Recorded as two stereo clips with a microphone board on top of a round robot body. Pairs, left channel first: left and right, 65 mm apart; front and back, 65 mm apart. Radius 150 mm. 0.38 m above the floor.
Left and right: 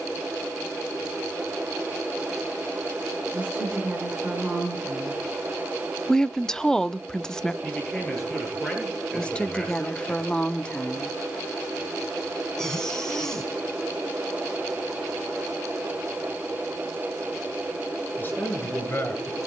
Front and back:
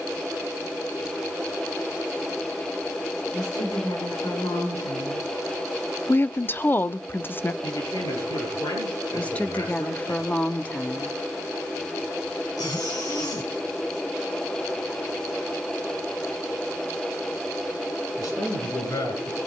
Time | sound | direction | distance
3.3 | a woman speaking | 20° right | 7 m
6.1 | a woman speaking | 15° left | 0.9 m
7.6 | a man speaking | 5° left | 8.5 m
9.1 | a woman speaking | 40° left | 1.1 m
12.6 | a zipper | 10° left | 5 m
18.2 | a man speaking | 30° left | 9 m